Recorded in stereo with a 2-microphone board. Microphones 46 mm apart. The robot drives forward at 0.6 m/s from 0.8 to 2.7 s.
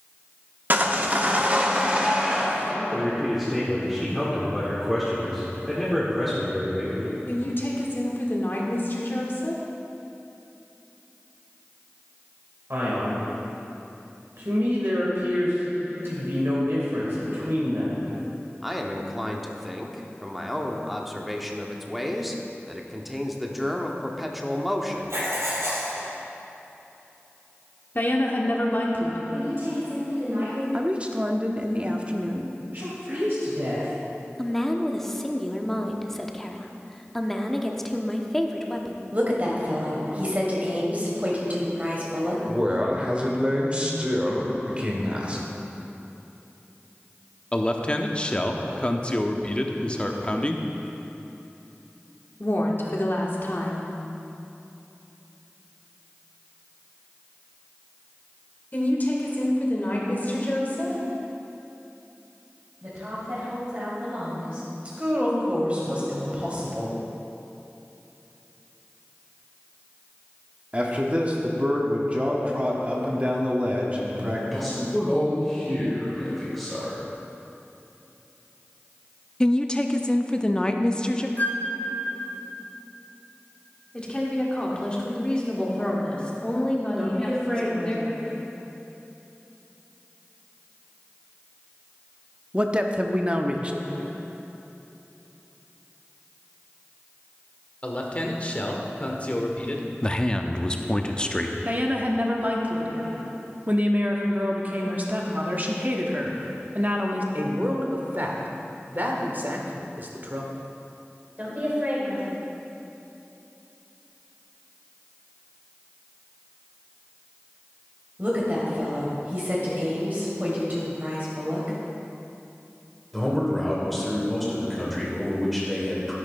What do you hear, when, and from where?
0.7 s sawing: 40° right (ahead or behind), 0.9 m; by 2.5 s 25° right (ahead or behind), 1.5 m
2.6 s a man speaking: 5° right (ahead or behind), 1.6 m
7.3 s a woman speaking: 50° left (ahead or behind), 1.7 m
12.7 s a man speaking: 65° right (ahead or behind), 3 m
18.6 s a man speaking: centre (ahead or behind), 1.0 m
25.1 s writing: 75° right (ahead or behind), 3 m
27.9 s a woman speaking: 50° left (ahead or behind), 1.1 m
29.3 s a woman speaking: 55° right (ahead or behind), 3.5 m
30.7 s a woman speaking: 25° right (ahead or behind), 0.9 m
32.7 s a woman speaking: 60° right (ahead or behind), 3 m
34.4 s a woman speaking: 5° left (ahead or behind), 0.8 m
39.1 s a woman speaking: 35° right (ahead or behind), 2.5 m
42.5 s a man speaking: 25° right (ahead or behind), 1.6 m
47.5 s a man speaking: 25° left (ahead or behind), 0.8 m
52.4 s a woman speaking: 55° left (ahead or behind), 1.4 m
58.7 s a woman speaking: 40° left (ahead or behind), 1.9 m
62.8 s a woman speaking: 50° right (ahead or behind), 3 m
64.8 s a woman speaking: 30° right (ahead or behind), 3 m
70.7 s a man speaking: 30° right (ahead or behind), 1.6 m
74.5 s a man speaking: 5° left (ahead or behind), 2.5 m
79.4 s a woman speaking: 20° left (ahead or behind), 0.6 m
81.4 s a flute: 40° left (ahead or behind), 1.3 m
83.9 s a woman speaking: 20° left (ahead or behind), 1.9 m
87.0 s a woman speaking: 5° right (ahead or behind), 1.4 m
92.5 s a man speaking: 25° right (ahead or behind), 0.7 m
97.8 s a man speaking: 30° left (ahead or behind), 1.4 m
100.0 s a man speaking: 20° left (ahead or behind), 0.6 m
101.7 s a woman speaking: 35° right (ahead or behind), 1.0 m
107.3 s a man speaking: 45° right (ahead or behind), 1.5 m
111.4 s a woman speaking: 40° right (ahead or behind), 3 m
118.2 s a woman speaking: 40° right (ahead or behind), 2.5 m
123.1 s a man speaking: 5° left (ahead or behind), 2.5 m